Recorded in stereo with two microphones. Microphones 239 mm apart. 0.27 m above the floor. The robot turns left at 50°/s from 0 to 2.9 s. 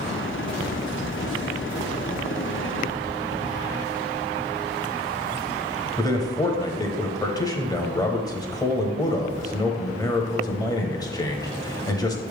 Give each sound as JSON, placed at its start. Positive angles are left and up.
{"t": 6.0, "sound": "a man speaking", "side_deg": 15, "distance_m": 0.9}